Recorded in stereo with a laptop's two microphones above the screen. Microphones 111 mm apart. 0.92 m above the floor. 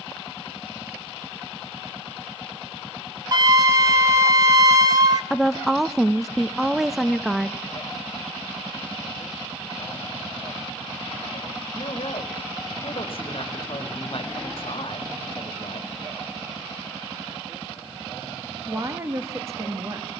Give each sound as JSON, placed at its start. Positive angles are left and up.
{"t": 3.3, "sound": "a flute", "side_deg": -40, "distance_m": 3.0}
{"t": 5.3, "sound": "a woman speaking", "side_deg": 0, "distance_m": 0.6}
{"t": 11.8, "sound": "a man speaking", "side_deg": 55, "distance_m": 1.8}
{"t": 18.7, "sound": "a woman speaking", "side_deg": -25, "distance_m": 1.8}